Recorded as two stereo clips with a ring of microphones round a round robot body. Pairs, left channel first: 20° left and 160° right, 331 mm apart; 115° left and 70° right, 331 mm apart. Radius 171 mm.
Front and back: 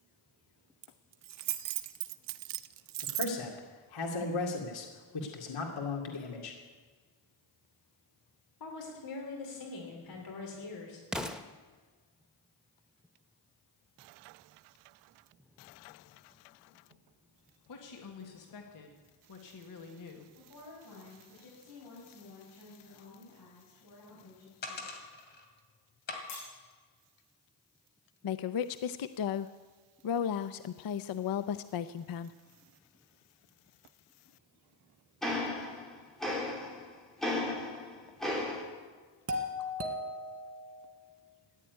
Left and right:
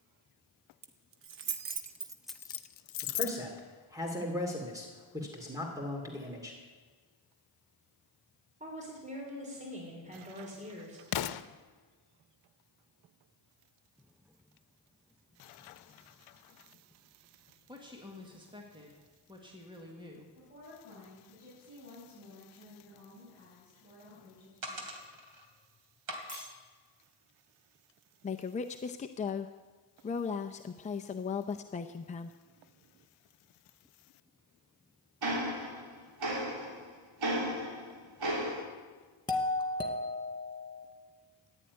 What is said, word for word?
The percept has an aggressiveness which does not belong to the image. Or was it merely the singing in Pandora's ears? What she only suspected, what she really knew. Before replying, the gypsy once more turned her own eyes toward outrageous truth. Make a rich biscuit dough, roll out and place on a well-buttered baking pan.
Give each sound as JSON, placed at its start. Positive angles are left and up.
{"t": 0.8, "sound": "keys jangling", "azimuth_deg": -110, "distance_m": 1.2}
{"t": 3.0, "sound": "a man speaking", "azimuth_deg": 10, "distance_m": 2.5}
{"t": 8.6, "sound": "a woman speaking", "azimuth_deg": 0, "distance_m": 3.5}
{"t": 11.1, "sound": "an explosion", "azimuth_deg": 115, "distance_m": 0.8}
{"t": 17.7, "sound": "a woman speaking", "azimuth_deg": 5, "distance_m": 1.8}
{"t": 20.4, "sound": "a woman speaking", "azimuth_deg": 0, "distance_m": 7.5}
{"t": 24.6, "sound": "a dropped coin", "azimuth_deg": -35, "distance_m": 2.5}
{"t": 26.3, "sound": "breaking glass", "azimuth_deg": 0, "distance_m": 9.5}
{"t": 28.2, "sound": "a woman speaking", "azimuth_deg": 45, "distance_m": 0.6}
{"t": 35.2, "sound": "ticking", "azimuth_deg": -65, "distance_m": 3.5}
{"t": 39.3, "sound": "a doorbell", "azimuth_deg": -175, "distance_m": 1.9}